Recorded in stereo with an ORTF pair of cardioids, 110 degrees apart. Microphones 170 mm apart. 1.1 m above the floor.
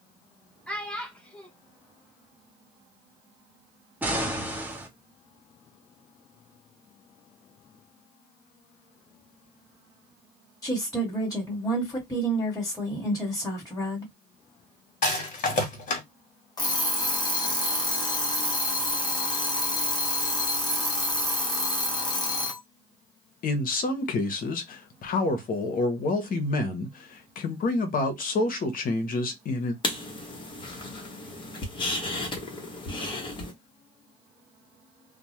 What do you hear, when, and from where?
0.7 s a child speaking: 5° left, 1.2 m
4.0 s an explosion: 10° right, 0.9 m
10.6 s a woman speaking: 15° left, 1.3 m
15.0 s a rattle: 50° left, 1.2 m
16.6 s an alarm clock: 25° left, 0.8 m
23.4 s a man speaking: 55° left, 0.7 m
29.8 s writing: 30° left, 1.0 m